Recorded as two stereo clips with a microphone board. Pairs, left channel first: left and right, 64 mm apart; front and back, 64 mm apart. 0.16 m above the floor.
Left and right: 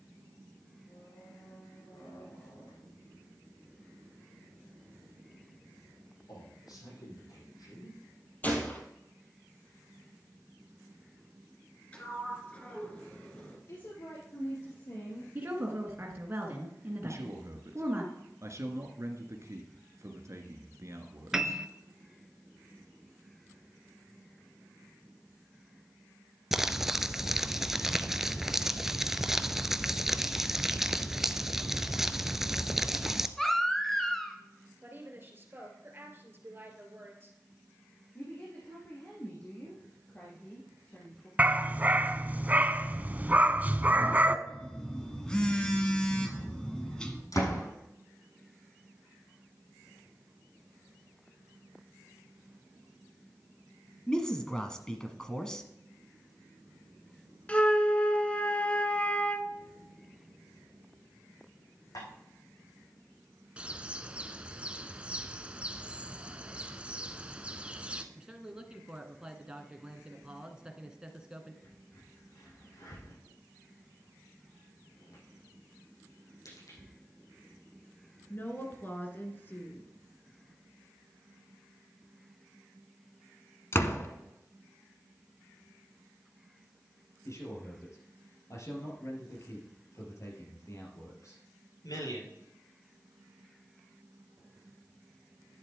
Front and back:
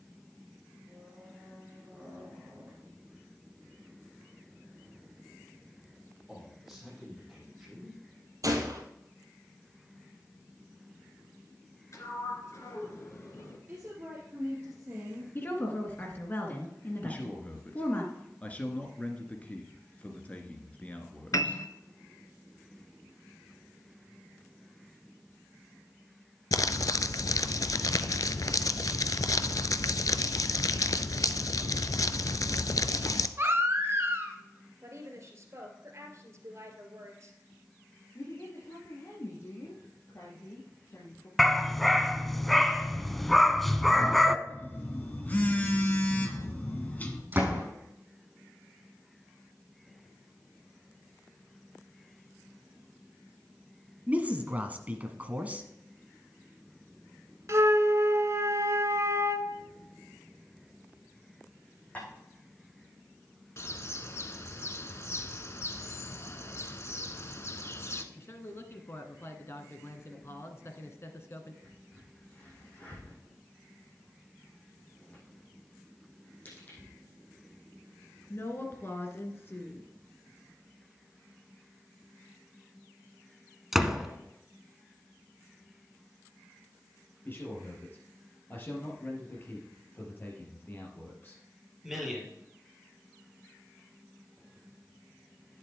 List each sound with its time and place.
0.9 s a squeak: 95° left, 4.5 m
6.3 s a man speaking: 95° left, 6 m
8.4 s a gunshot: 155° left, 2.0 m
11.9 s a sliding door: 25° left, 2 m
13.7 s a woman speaking: 120° left, 2.5 m
15.3 s a woman speaking: 40° right, 2.5 m
17.0 s a man speaking: 65° right, 1.8 m
21.3 s a piano: 10° right, 0.6 m
26.5 s crumpling: 5° right, 0.5 m
33.4 s a baby crying: 175° left, 1.5 m
34.8 s a woman speaking: 145° right, 2.5 m
38.1 s a woman speaking: 35° left, 2.5 m
41.4 s a dog barking: 85° right, 0.6 m
44.5 s a phone buzzing: 25° left, 1.6 m
47.3 s a door slam: 120° left, 5.5 m
54.1 s a man speaking: 160° left, 1.3 m
57.5 s a flute: 155° left, 0.8 m
62.0 s tapping: 65° left, 6 m
63.6 s a bird: 25° right, 0.8 m
68.2 s a man speaking: 20° right, 1.5 m
71.6 s a crack: 65° left, 6.5 m
78.3 s a woman speaking: 40° left, 2.0 m
83.7 s a door slam: 95° left, 1.2 m
87.2 s a man speaking: 55° left, 3.5 m
91.8 s a man speaking: 95° left, 4 m